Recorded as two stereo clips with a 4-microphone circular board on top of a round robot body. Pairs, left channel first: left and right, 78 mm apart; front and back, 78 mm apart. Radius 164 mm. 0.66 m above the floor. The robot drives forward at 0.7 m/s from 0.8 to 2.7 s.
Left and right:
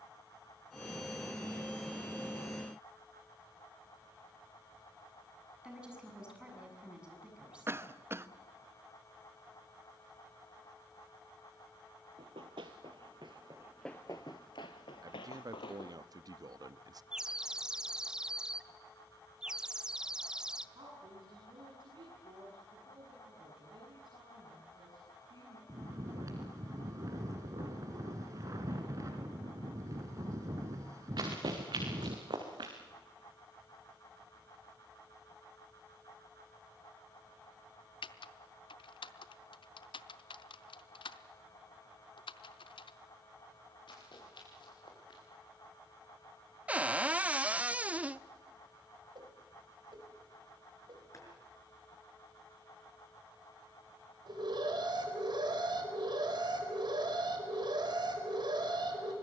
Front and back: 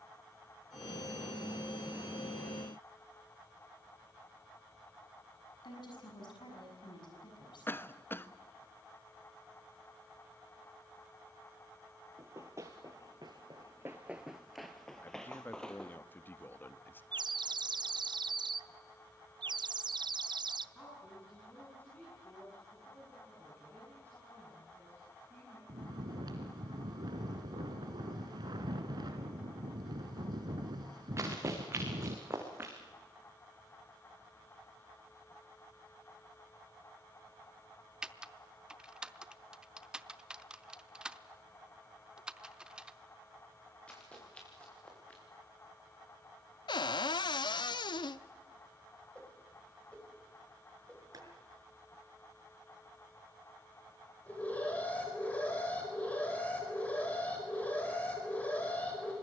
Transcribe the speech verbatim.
Emergency host heart rate coming to speakers. Everything about going up to D Gordon is...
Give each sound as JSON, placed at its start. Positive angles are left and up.
{"t": 5.6, "sound": "a woman speaking", "azimuth_deg": -10, "distance_m": 8.0}
{"t": 7.7, "sound": "a cough", "azimuth_deg": -45, "distance_m": 1.4}
{"t": 12.2, "sound": "running footsteps", "azimuth_deg": -115, "distance_m": 1.1}
{"t": 15.0, "sound": "a man speaking", "azimuth_deg": -60, "distance_m": 0.9}
{"t": 17.1, "sound": "a bird", "azimuth_deg": -170, "distance_m": 0.7}
{"t": 20.8, "sound": "a woman speaking", "azimuth_deg": -70, "distance_m": 8.0}
{"t": 25.7, "sound": "snoring", "azimuth_deg": -145, "distance_m": 1.6}
{"t": 31.2, "sound": "running footsteps", "azimuth_deg": -125, "distance_m": 4.5}
{"t": 38.0, "sound": "typing on a keyboard", "azimuth_deg": 100, "distance_m": 0.8}
{"t": 43.9, "sound": "running footsteps", "azimuth_deg": 75, "distance_m": 9.0}
{"t": 46.7, "sound": "a cupboard door", "azimuth_deg": -15, "distance_m": 0.7}
{"t": 49.1, "sound": "a whoosh", "azimuth_deg": -75, "distance_m": 5.5}
{"t": 51.1, "sound": "boiling", "azimuth_deg": 145, "distance_m": 6.0}
{"t": 54.3, "sound": "an alarm", "azimuth_deg": -70, "distance_m": 5.0}